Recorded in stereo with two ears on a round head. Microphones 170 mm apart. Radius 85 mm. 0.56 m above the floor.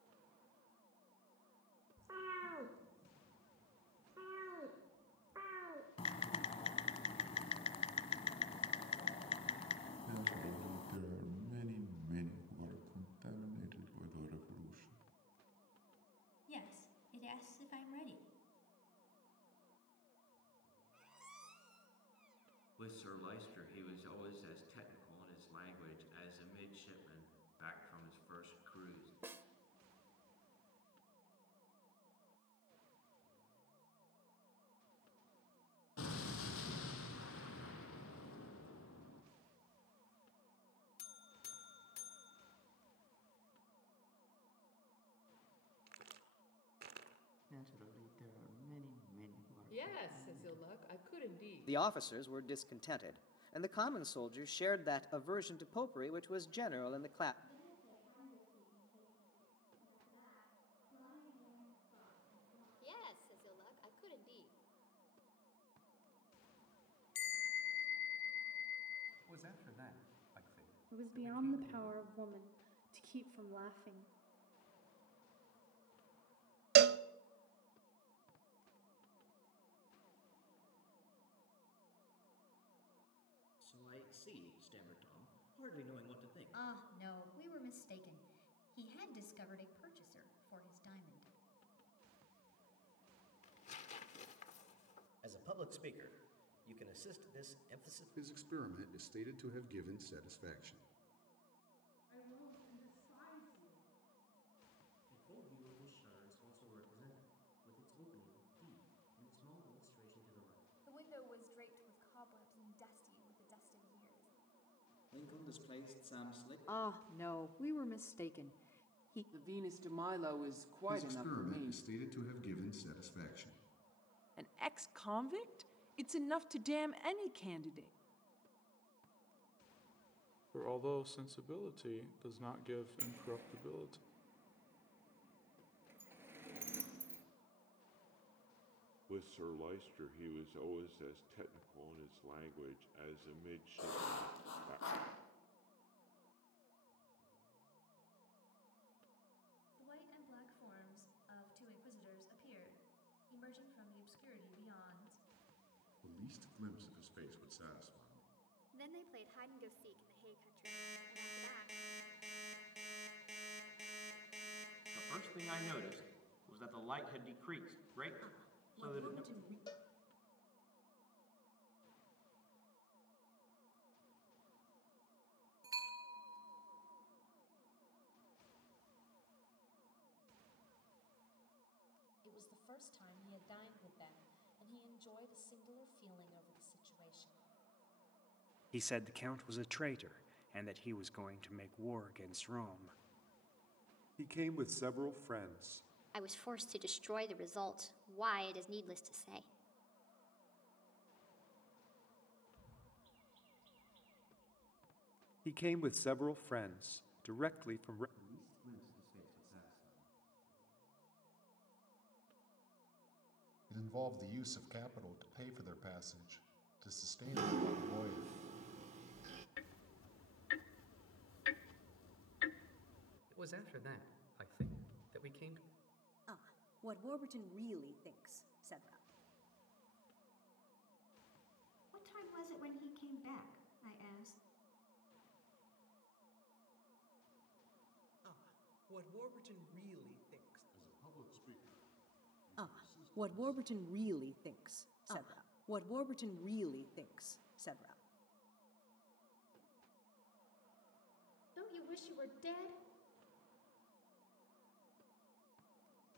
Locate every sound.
2.0 s a cat meowing: 15° right (ahead or behind), 5.5 m
6.0 s typing on a keyboard: 30° left (ahead or behind), 1.6 m
10.1 s a man speaking: 45° right (ahead or behind), 3.5 m
16.5 s a woman speaking: 40° left (ahead or behind), 4 m
20.9 s a squeak: 5° right (ahead or behind), 4.5 m
22.8 s a man speaking: 75° left (ahead or behind), 7 m
29.2 s a snare drum: 10° right (ahead or behind), 1.9 m
36.0 s an explosion: 80° left, 5 m
41.0 s a buzzer: 55° left (ahead or behind), 2 m
45.9 s a crack: 50° right (ahead or behind), 1.9 m
47.5 s a man speaking: 5° right (ahead or behind), 4 m
49.7 s a woman speaking: 45° left (ahead or behind), 1.8 m
51.7 s a man speaking: 20° left (ahead or behind), 0.7 m
57.4 s a woman speaking: 25° left (ahead or behind), 9 m
62.8 s a woman speaking: 25° left (ahead or behind), 2 m
67.2 s a bell: 60° left (ahead or behind), 5.5 m
69.2 s a man speaking: 15° right (ahead or behind), 4.5 m
70.9 s a woman speaking: 40° right (ahead or behind), 1.2 m
76.8 s a cowbell: 55° right (ahead or behind), 0.5 m
83.6 s a man speaking: 35° left (ahead or behind), 6 m
86.5 s a woman speaking: 60° left (ahead or behind), 3.5 m
93.4 s tearing paper: 40° left (ahead or behind), 1.5 m
95.2 s a man speaking: 45° right (ahead or behind), 3 m
98.2 s a man speaking: 50° right (ahead or behind), 1.8 m
102.1 s a woman speaking: 85° left, 7 m
105.1 s a man speaking: 15° left (ahead or behind), 7 m
110.9 s a woman speaking: 15° left (ahead or behind), 3.5 m
115.1 s a man speaking: 30° left (ahead or behind), 7 m
116.7 s a woman speaking: 15° left (ahead or behind), 1.1 m
119.3 s a woman speaking: 20° right (ahead or behind), 1.4 m
120.9 s a man speaking: 60° left (ahead or behind), 4.5 m
124.4 s a woman speaking: 5° right (ahead or behind), 0.7 m
130.5 s a man speaking: centre (ahead or behind), 1.2 m
133.0 s a sliding door: 10° right (ahead or behind), 4.5 m
139.1 s a man speaking: 40° right (ahead or behind), 0.9 m
143.8 s writing: 75° left (ahead or behind), 9 m
149.8 s a woman speaking: 75° left (ahead or behind), 3 m
156.0 s a man speaking: 80° right, 6 m
158.7 s a woman speaking: 60° right (ahead or behind), 1.7 m
160.7 s an alarm clock: 5° right (ahead or behind), 9 m
164.9 s a man speaking: 5° right (ahead or behind), 4.5 m
168.2 s a woman speaking: 70° right (ahead or behind), 6.5 m
169.7 s a cowbell: 25° left (ahead or behind), 2.5 m
175.6 s a bell: 20° right (ahead or behind), 2.5 m
182.2 s a woman speaking: 25° left (ahead or behind), 3 m
188.7 s a man speaking: centre (ahead or behind), 0.7 m
194.2 s a man speaking: 15° right (ahead or behind), 1.3 m
196.1 s a woman speaking: 5° right (ahead or behind), 1.1 m
202.6 s a bird: 85° right, 9 m
205.4 s a man speaking: 10° left (ahead or behind), 0.7 m
208.2 s a man speaking: 55° right (ahead or behind), 4.5 m
213.7 s a man speaking: 20° right (ahead or behind), 2.5 m
217.2 s dripping: 35° right (ahead or behind), 0.8 m
219.6 s ticking: 75° left (ahead or behind), 0.7 m
223.3 s a man speaking: 65° right (ahead or behind), 2.5 m
224.6 s a thud: 55° right (ahead or behind), 3 m
226.3 s a woman speaking: 15° right (ahead or behind), 1.2 m
231.9 s a woman speaking: 80° left, 5 m
238.2 s a woman speaking: 55° right (ahead or behind), 2.5 m
240.7 s a man speaking: 30° left (ahead or behind), 5.5 m
242.6 s a woman speaking: 20° right (ahead or behind), 0.6 m
245.1 s a woman speaking: 20° left (ahead or behind), 0.8 m
251.6 s a woman speaking: 70° left (ahead or behind), 1.8 m